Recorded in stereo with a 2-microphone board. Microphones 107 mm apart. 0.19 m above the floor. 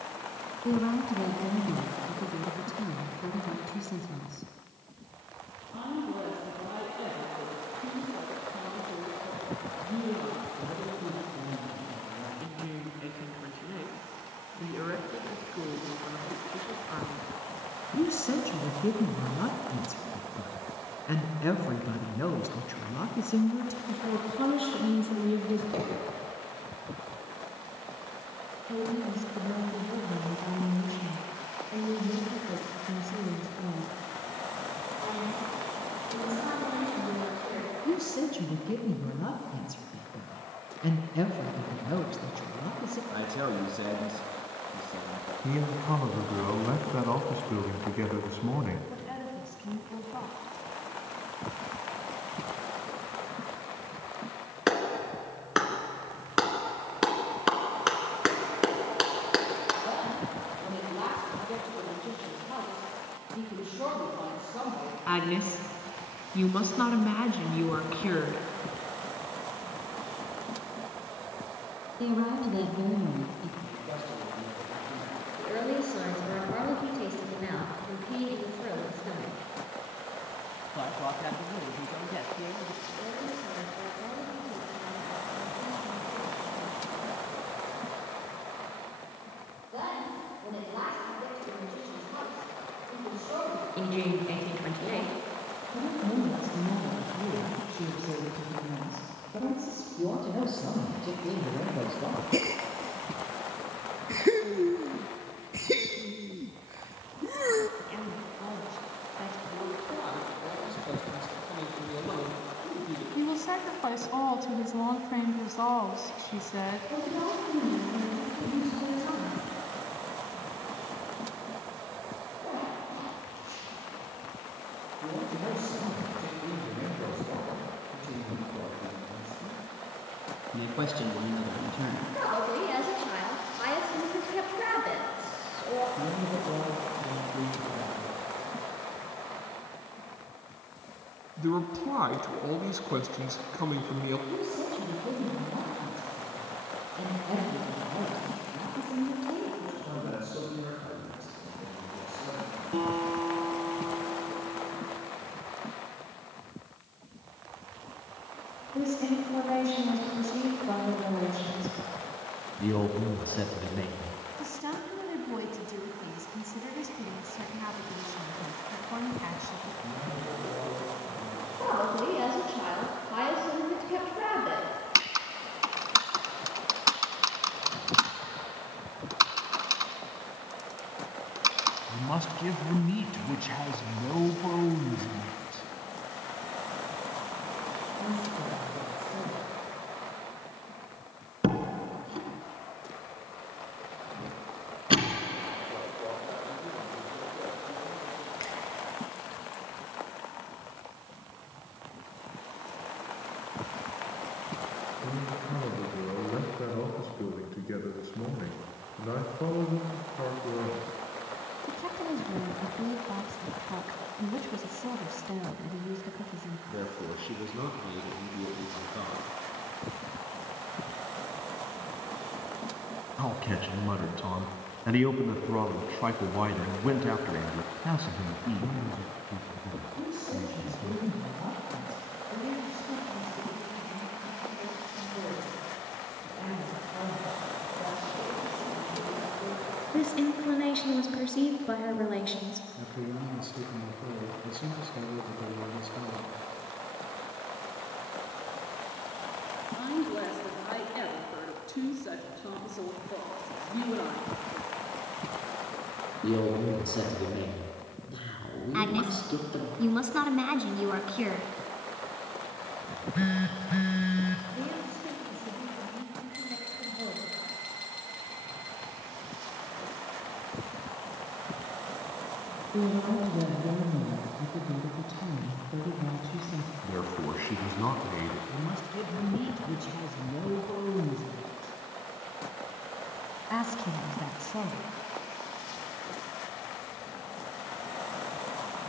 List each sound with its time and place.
0.6 s a woman speaking: 35° left (ahead or behind), 1.7 m
5.7 s a woman speaking: 50° right (ahead or behind), 3 m
10.6 s a man speaking: 50° right (ahead or behind), 5.5 m
12.4 s a woman speaking: 15° right (ahead or behind), 2 m
17.9 s a woman speaking: 25° left (ahead or behind), 1.8 m
23.9 s a woman speaking: 60° right (ahead or behind), 3 m
25.7 s a pop: 40° right (ahead or behind), 9 m
28.7 s a woman speaking: 30° right (ahead or behind), 3 m
35.0 s a woman speaking: 55° right (ahead or behind), 9.5 m
37.9 s a woman speaking: 40° left (ahead or behind), 2.5 m
43.1 s a man speaking: 45° right (ahead or behind), 1.8 m
45.4 s a man speaking: 25° right (ahead or behind), 1.6 m
48.9 s a woman speaking: 10° left (ahead or behind), 1.6 m
54.7 s a clap: 5° right (ahead or behind), 2 m
59.8 s a woman speaking: 10° right (ahead or behind), 6.5 m
65.1 s a woman speaking: 15° left (ahead or behind), 1.9 m
72.0 s a woman speaking: 55° right (ahead or behind), 2.5 m
73.6 s a man speaking: 55° right (ahead or behind), 8.5 m
75.4 s a woman speaking: 10° left (ahead or behind), 4 m
80.8 s a man speaking: 20° left (ahead or behind), 1.1 m
82.9 s a woman speaking: 45° right (ahead or behind), 4.5 m
89.7 s a woman speaking: 60° right (ahead or behind), 9 m
93.8 s a woman speaking: 10° left (ahead or behind), 4 m
95.7 s a woman speaking: 20° right (ahead or behind), 4.5 m
100.0 s a man speaking: 5° left (ahead or behind), 9 m
102.3 s a gasp: 30° right (ahead or behind), 0.8 m
107.8 s a woman speaking: centre (ahead or behind), 4 m
109.5 s a man speaking: 5° left (ahead or behind), 6 m
113.2 s a woman speaking: 35° left (ahead or behind), 1.2 m
116.9 s a woman speaking: 40° right (ahead or behind), 9.5 m
122.4 s a zipper: 30° right (ahead or behind), 5.5 m
125.0 s a man speaking: 20° right (ahead or behind), 5.5 m
130.5 s a man speaking: 50° right (ahead or behind), 2 m
132.2 s a woman speaking: 10° right (ahead or behind), 3.5 m
136.0 s a man speaking: 50° right (ahead or behind), 3 m
141.4 s a man speaking: 30° right (ahead or behind), 1.4 m
144.3 s a woman speaking: 60° right (ahead or behind), 6 m
149.6 s a man speaking: 70° right (ahead or behind), 8.5 m
152.7 s a guitar: 75° right (ahead or behind), 1.9 m
158.7 s a woman speaking: 25° right (ahead or behind), 9 m
162.6 s a man speaking: 15° left (ahead or behind), 1.6 m
164.4 s a woman speaking: 30° right (ahead or behind), 1.7 m
169.8 s a man speaking: 25° right (ahead or behind), 7.5 m
171.6 s a woman speaking: 10° right (ahead or behind), 3.5 m
174.9 s typing on a keyboard: 35° right (ahead or behind), 0.7 m
181.9 s a man speaking: 10° left (ahead or behind), 1.1 m
188.0 s a woman speaking: 60° right (ahead or behind), 4 m
191.4 s a door slam: 60° right (ahead or behind), 1.6 m
195.7 s a man speaking: 20° right (ahead or behind), 5.5 m
198.4 s a finger snap: 40° left (ahead or behind), 1.6 m
205.0 s a man speaking: 35° left (ahead or behind), 2.5 m
211.7 s a woman speaking: 30° right (ahead or behind), 1.2 m
216.7 s a man speaking: 55° right (ahead or behind), 2 m
223.2 s a man speaking: 15° right (ahead or behind), 1.2 m
228.6 s a man speaking: 30° left (ahead or behind), 1.3 m
230.0 s a woman speaking: 40° right (ahead or behind), 9 m
232.3 s a man speaking: 70° right (ahead or behind), 8 m
236.2 s a woman speaking: centre (ahead or behind), 7 m
239.9 s a woman speaking: 10° left (ahead or behind), 2.5 m
242.8 s a man speaking: 50° right (ahead or behind), 3 m
249.8 s a woman speaking: 35° left (ahead or behind), 3 m
256.2 s a man speaking: 50° left (ahead or behind), 2.5 m
258.7 s a woman speaking: 10° right (ahead or behind), 1.4 m
262.8 s a phone buzzing: 15° left (ahead or behind), 1.5 m
264.5 s a man speaking: 20° right (ahead or behind), 4 m
266.3 s tapping: 10° right (ahead or behind), 5 m
272.7 s a woman speaking: 45° right (ahead or behind), 2.5 m
276.8 s a man speaking: 25° left (ahead or behind), 1.6 m
278.5 s a man speaking: 45° left (ahead or behind), 1.7 m
283.5 s a woman speaking: 10° left (ahead or behind), 1.1 m